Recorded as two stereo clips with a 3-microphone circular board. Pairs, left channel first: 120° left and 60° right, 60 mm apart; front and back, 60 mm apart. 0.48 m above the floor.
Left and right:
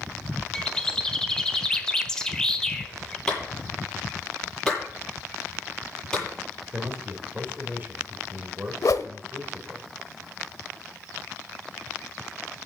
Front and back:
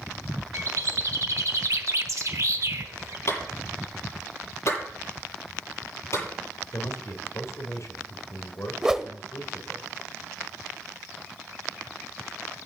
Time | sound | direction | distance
0.5 | a bird | 165° right | 1.3 m
3.3 | a clap | 40° left | 9.5 m
6.7 | a man speaking | 10° right | 2.5 m
8.8 | a whoosh | 100° left | 0.7 m